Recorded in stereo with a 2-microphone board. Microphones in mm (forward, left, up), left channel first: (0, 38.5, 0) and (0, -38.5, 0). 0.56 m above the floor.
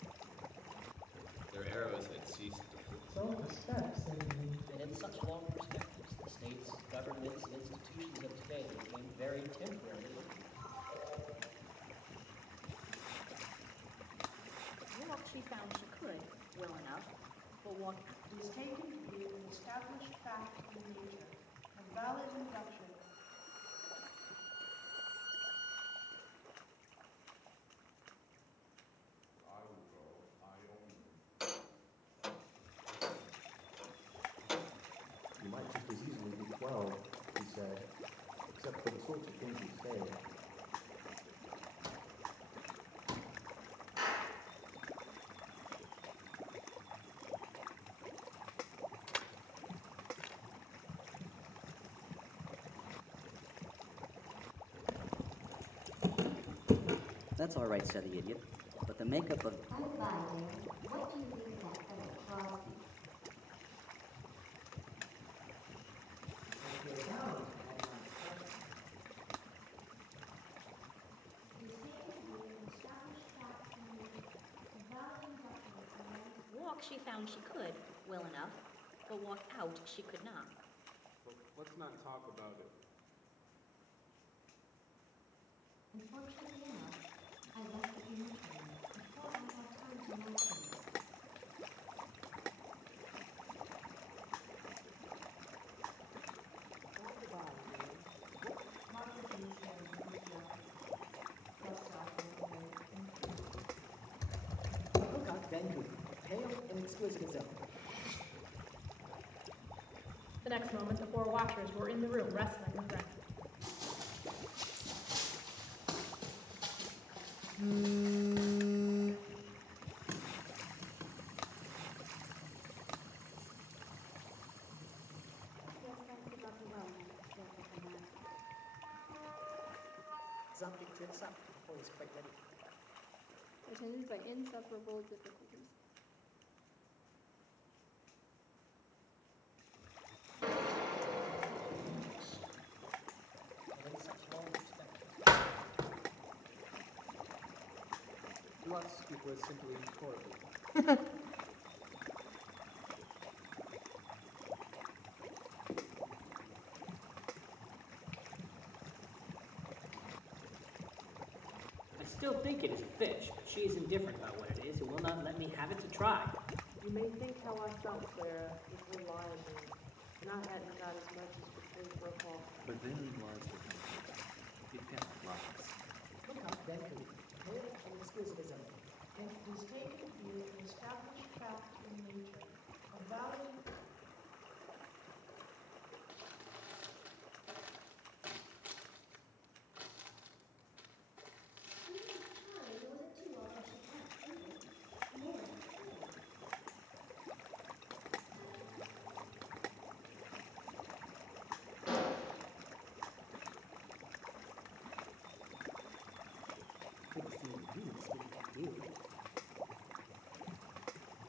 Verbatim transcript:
Their arrows had ceased to fly. And in such long perspectives, the states, governments, and institutions of today became very temporary looking. Walk, she found she could, well enough, but walk was taken to be an established fact in nature, a valid induction. I will go, I only. You might just as easily be twelve, he said, except for the sorts of things you say. That's all right, said the idiot, but the makeup of... By the by, Dale, what do you think of that fellow Crosby? I feel bound to have my questions. It is taken to be an established fact in nature, a valid induction from man's... Walk she found she could, well enough, but walk out she could not. Well, let's not talk about it. Unfortunately enough, I left the Inner Chamber before I had time to masturbate. By the by, Dale, what... Margaret Grimshaw brings Geoffrey Collins. Yourself, Lord Wade, and you. I look out Vancouver, pale and exquisite as ever. The next moment, the four watchers were in the room wrestling with Ren. Your sense of overwhelmment feels like a mask. Zoptic drifts out before he's quite ready. Attended by insufferable difficulties. And in such long perspectives. To us, it was simply horrible. I still think it is a fish, but she is indifferent about what it is and will not let me have it to try. You may think how I felt, Clara, with her lying there, and I hadn't got as much as would pay for a coffee. But therein lies the comfort. It cannot last. Look out Vancouver, pale and exquisite as ever. And it is taken to be an established fact in nature, a valid... She knows it too, although she can't prove it, nor to say. Pretty soon you must even do it.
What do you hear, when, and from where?
1.5 s a man speaking: 15° right (ahead or behind), 2 m
3.1 s a woman speaking: 40° left (ahead or behind), 3 m
4.7 s a man speaking: 15° left (ahead or behind), 3 m
10.6 s a ringtone: 35° right (ahead or behind), 5.5 m
14.9 s a woman speaking: 40° right (ahead or behind), 1.4 m
18.2 s a woman speaking: 30° left (ahead or behind), 3 m
23.0 s a violin: 80° right, 2 m
29.4 s a man speaking: 30° left (ahead or behind), 2.5 m
31.4 s a rattle: 5° right (ahead or behind), 0.5 m
35.4 s a man speaking: 70° right (ahead or behind), 1.5 m
41.8 s an alarm clock: 70° right (ahead or behind), 1.3 m
44.0 s a clap: 75° right (ahead or behind), 5.5 m
49.1 s crushing: 15° left (ahead or behind), 0.7 m
54.9 s a squeak: 45° right (ahead or behind), 0.9 m
57.4 s a man speaking: 35° right (ahead or behind), 0.7 m
59.7 s a woman speaking: 45° right (ahead or behind), 6.5 m
66.6 s a man speaking: 75° right (ahead or behind), 9.5 m
71.5 s a woman speaking: 80° right, 5 m
76.5 s a woman speaking: 10° left (ahead or behind), 1.6 m
81.2 s a man speaking: 55° right (ahead or behind), 1.7 m
85.9 s a woman speaking: 80° right, 4.5 m
90.4 s a chime: 50° left (ahead or behind), 1.3 m
97.0 s a woman speaking: 55° right (ahead or behind), 1.4 m
98.9 s a woman speaking: 25° right (ahead or behind), 4.5 m
103.2 s typing on a keyboard: 55° left (ahead or behind), 1.2 m
105.1 s a man speaking: 25° left (ahead or behind), 2 m
107.6 s cutlery clinking: 80° right, 4.5 m
110.5 s a woman speaking: 20° right (ahead or behind), 2 m
113.6 s running footsteps: 55° right (ahead or behind), 5 m; by 118.6 s 65° right (ahead or behind), 4 m
117.6 s a phone buzzing: 70° right (ahead or behind), 4 m
120.1 s a running tap: 40° right (ahead or behind), 1.5 m
125.8 s a woman speaking: 15° right (ahead or behind), 1.6 m
128.2 s a flute: 30° right (ahead or behind), 1.5 m
130.5 s a man speaking: 30° left (ahead or behind), 1.5 m
133.7 s a woman speaking: 40° left (ahead or behind), 1.0 m
140.4 s a drill: 75° right (ahead or behind), 2.5 m
143.7 s a man speaking: 55° left (ahead or behind), 1.9 m
145.3 s a door slam: 70° right (ahead or behind), 1.2 m
148.7 s a man speaking: 50° right (ahead or behind), 1.3 m
150.8 s a giggle: 45° left (ahead or behind), 0.5 m
155.7 s a finger snap: 25° left (ahead or behind), 0.8 m
162.0 s a man speaking: 35° right (ahead or behind), 1.4 m
166.8 s a woman speaking: 40° left (ahead or behind), 1.4 m
172.7 s a man speaking: 30° right (ahead or behind), 1.3 m
176.3 s a man speaking: 60° right (ahead or behind), 1.9 m
179.4 s a woman speaking: 70° right (ahead or behind), 3.5 m
183.7 s a sliding door: 40° left (ahead or behind), 1.7 m
186.1 s crumpling: 25° right (ahead or behind), 1.6 m
191.8 s a woman speaking: 70° right (ahead or behind), 6.5 m
198.3 s a guitar: 75° right (ahead or behind), 4.5 m
201.9 s a gunshot: 10° right (ahead or behind), 5.5 m
207.0 s a woman speaking: 40° right (ahead or behind), 1.3 m